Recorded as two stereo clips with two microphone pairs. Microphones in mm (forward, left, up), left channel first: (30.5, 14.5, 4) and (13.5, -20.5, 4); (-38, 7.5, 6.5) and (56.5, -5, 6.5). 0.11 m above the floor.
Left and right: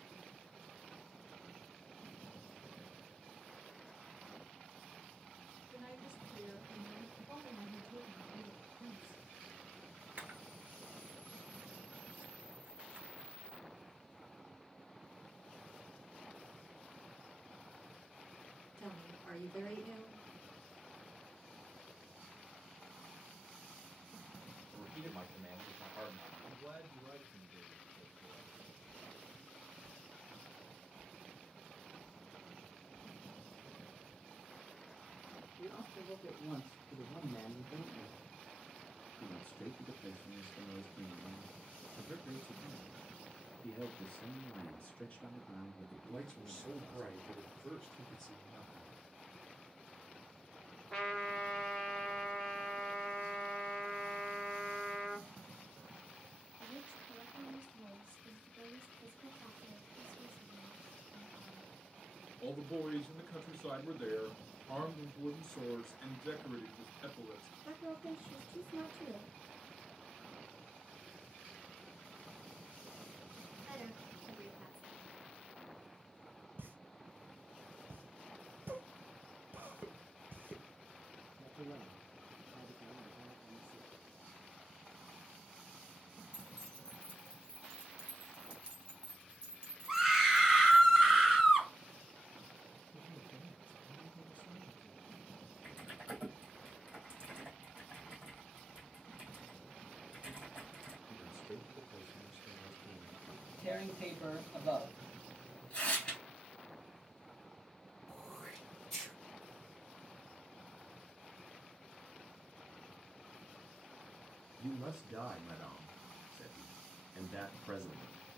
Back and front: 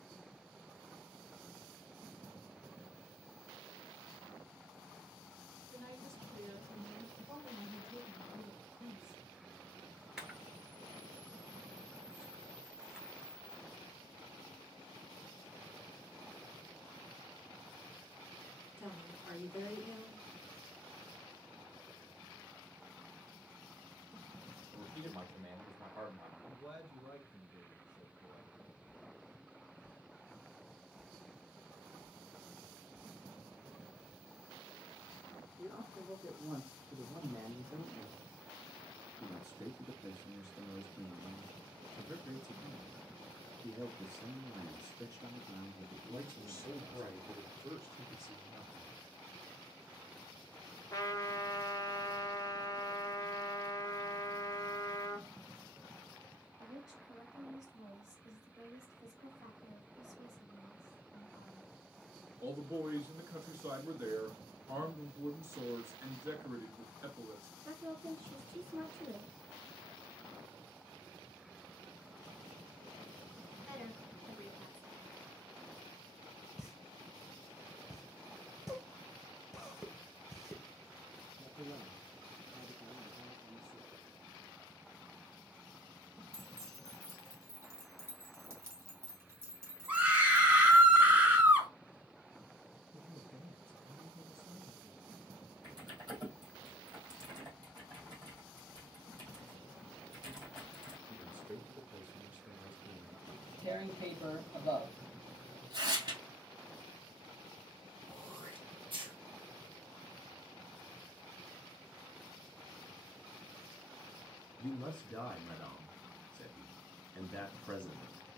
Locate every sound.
5.7 s a woman speaking: straight behind, 1.5 m; by 7.1 s 80° right, 1.8 m
7.2 s a woman speaking: 70° right, 1.2 m
10.2 s a camera shutter: 90° right, 0.8 m
18.8 s a woman speaking: 25° left, 1.6 m
24.7 s a man speaking: 55° right, 2 m
26.4 s a man speaking: 80° right, 1.7 m
28.9 s a whoosh: 70° right, 2.5 m
35.6 s a man speaking: 40° left, 1.7 m
39.2 s a man speaking: 10° left, 1.2 m
46.0 s a man speaking: 15° right, 1.7 m
50.9 s a trumpet: 135° left, 0.7 m
56.6 s a woman speaking: 55° right, 2.5 m
62.4 s a man speaking: 5° left, 1.1 m
67.7 s a woman speaking: 60° right, 1.3 m
73.7 s a woman speaking: 65° right, 1.4 m
76.6 s a pop: 95° right, 0.8 m
81.4 s a man speaking: 75° right, 2.0 m
86.3 s keys jangling: 60° right, 1.5 m
89.9 s a scream: 50° right, 1.1 m
92.9 s a man speaking: 65° right, 2.5 m
95.6 s typing on a keyboard: 50° right, 2.5 m
101.1 s a man speaking: 55° right, 1.6 m
103.3 s tearing paper: 10° left, 1.7 m
108.1 s throat clearing: 25° right, 2.0 m
114.6 s a man speaking: 135° right, 1.4 m